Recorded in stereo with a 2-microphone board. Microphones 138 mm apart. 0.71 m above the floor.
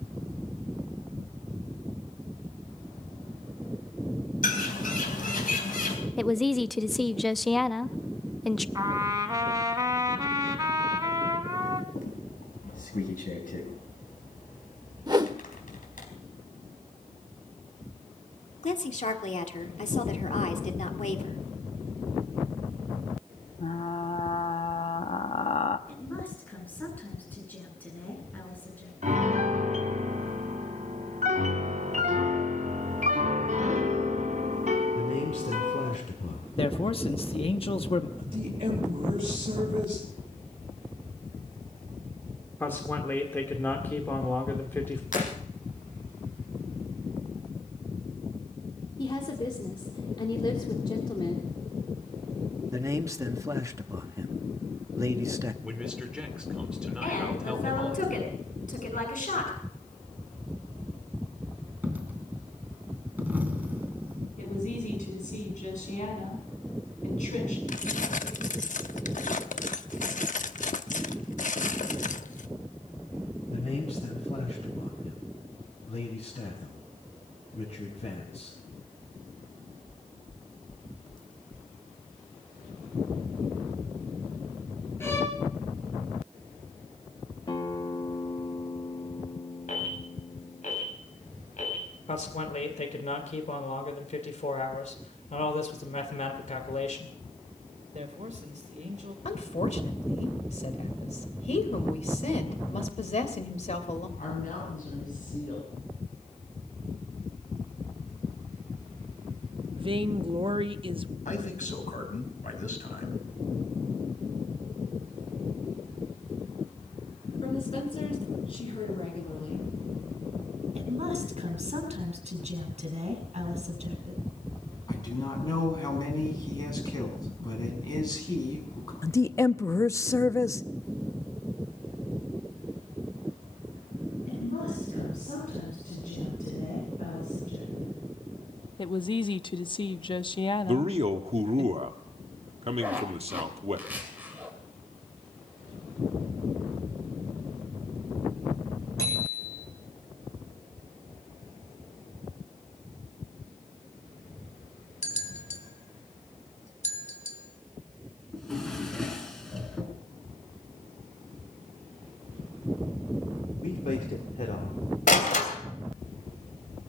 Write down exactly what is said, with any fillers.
It was easy to deceive Josiana. And squeaky chair too. Glancing sharply at her, I saw that her eyes did not waver. Uh... It must come sometimes to gym today, Alice objected. The names then flashed upon. Therefore, since the angels were... The Emperor's service. Consequently, they could not keep on longer than fifty... He has a business, and he lives with gentlemen. The names then flashed upon him. Lady Steck. When Mister Jenks comes tonight, and I'll tell him all. Took it. Took it like a shot. It was easy to deceive Josiana and Trish. The names then flashed upon him. Lady Statham. Richard Vance. Consequently, they could not keep on longer than fifty-four hours, and all this was a mathematical calculation. Therefore, since the angel... Unfortunately, said Alice, he whom we send must possess in himself alone. Our mountains are his seal. Vainglory is... I think so, Carton, by this time. From the Spencers, she heard irregularly. It must come sometimes to gym today, Alice objected. I do not know how many he has killed, but it is he who... The Emperor's service. It must come sometimes to gym today, Alice objected. It was easy to deceive Josiana. The Rio Hurua, coming from the southwest. We faced it head on.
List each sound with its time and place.
4.4 s a bird: 80° left, 4 m
6.2 s a woman speaking: centre (ahead or behind), 0.5 m
8.8 s a trumpet: 25° right (ahead or behind), 1.4 m
11.9 s a squeak: 85° left, 4 m
15.1 s a whoosh: 30° right (ahead or behind), 0.9 m
18.6 s a woman speaking: 60° left (ahead or behind), 1.8 m
23.6 s frying: 55° left (ahead or behind), 0.7 m
25.9 s a woman speaking: 10° left (ahead or behind), 8.5 m
29.0 s a piano: 65° right (ahead or behind), 3 m
35.0 s a man speaking: 60° left (ahead or behind), 2 m
36.6 s a man speaking: 45° left (ahead or behind), 0.9 m
38.2 s a woman speaking: 45° right (ahead or behind), 5.5 m
42.6 s a man speaking: 15° left (ahead or behind), 1.9 m
45.1 s breaking glass: 65° left (ahead or behind), 8.5 m
49.0 s a woman speaking: 35° left (ahead or behind), 2 m
52.7 s a man speaking: 25° right (ahead or behind), 1.2 m
55.6 s a man speaking: 10° right (ahead or behind), 2.5 m
57.0 s a woman speaking: 75° left (ahead or behind), 6.5 m
61.8 s a dropped coin: 15° right (ahead or behind), 3 m
64.4 s a woman speaking: 65° left (ahead or behind), 8 m
67.7 s keys jangling: 70° left (ahead or behind), 0.8 m
73.5 s a man speaking: 55° left (ahead or behind), 4.5 m
79.9 s footsteps: 15° left (ahead or behind), 3 m; by 81.7 s 40° left (ahead or behind), 2.5 m
85.0 s a violin: 15° left (ahead or behind), 4.5 m
87.5 s a guitar: 35° left (ahead or behind), 0.9 m
89.7 s an alarm: 60° left (ahead or behind), 7 m
92.1 s a man speaking: 60° left (ahead or behind), 2.5 m
97.9 s a man speaking: 60° right (ahead or behind), 2.5 m
99.2 s a woman speaking: 60° left (ahead or behind), 2.5 m
104.2 s a woman speaking: 70° left (ahead or behind), 7 m
109.8 s a woman speaking: 40° right (ahead or behind), 0.7 m
111.2 s a man speaking: 70° left (ahead or behind), 5 m
117.4 s a woman speaking: 40° left (ahead or behind), 8 m
120.8 s a woman speaking: 55° right (ahead or behind), 6 m
124.9 s a man speaking: 30° left (ahead or behind), 7.5 m
129.0 s a woman speaking: 20° left (ahead or behind), 0.5 m
134.3 s a woman speaking: 65° left (ahead or behind), 8 m
138.8 s a woman speaking: 40° left (ahead or behind), 0.6 m
140.7 s a man speaking: 50° right (ahead or behind), 1.3 m
142.8 s a zipper: 15° right (ahead or behind), 3.5 m
149.0 s a bicycle bell: 20° left (ahead or behind), 6.5 m
155.0 s a bell: 60° left (ahead or behind), 2 m
158.3 s a drawer: centre (ahead or behind), 3.5 m
163.5 s a man speaking: 65° left (ahead or behind), 2 m
165.1 s a door slam: 70° left (ahead or behind), 3 m